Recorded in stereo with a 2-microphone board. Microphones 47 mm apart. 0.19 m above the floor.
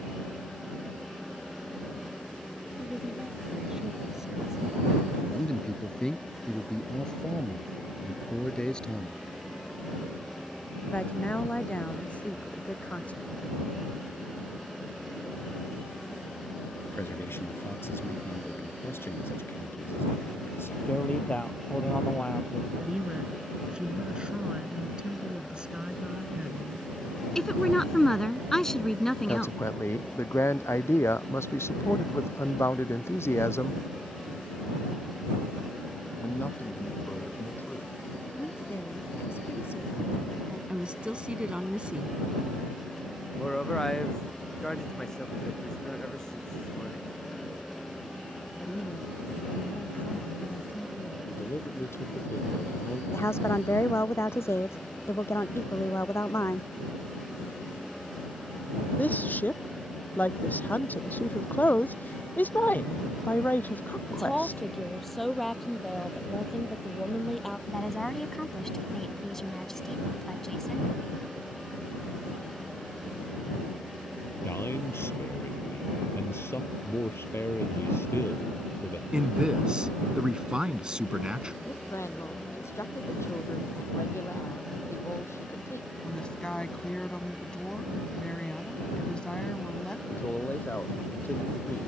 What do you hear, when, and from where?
2.8 s a woman speaking: 10° right (ahead or behind)
5.2 s a man speaking: 20° left (ahead or behind)
10.9 s a woman speaking: 30° left (ahead or behind)
16.9 s a man speaking: 60° left (ahead or behind)
20.9 s a man speaking: 30° left (ahead or behind)
22.8 s a woman speaking: 20° right (ahead or behind)
27.4 s a woman speaking: 10° left (ahead or behind)
29.3 s a man speaking: 65° left (ahead or behind)
36.2 s a man speaking: 40° left (ahead or behind)
38.4 s a woman speaking: 60° left (ahead or behind)
40.7 s a woman speaking: 25° right (ahead or behind)
43.4 s a man speaking: 15° left (ahead or behind)
48.6 s a woman speaking: 45° left (ahead or behind)
51.3 s a man speaking: 65° left (ahead or behind)
53.1 s a woman speaking: 70° left (ahead or behind)
59.0 s a woman speaking: 40° left (ahead or behind)
64.1 s a woman speaking: 5° left (ahead or behind)
67.7 s a woman speaking: 10° left (ahead or behind)
74.4 s a man speaking: 65° left (ahead or behind)
79.1 s a man speaking: 20° right (ahead or behind)
81.6 s a woman speaking: 75° left (ahead or behind)
86.0 s a woman speaking: 25° left (ahead or behind)
90.1 s a man speaking: 40° left (ahead or behind)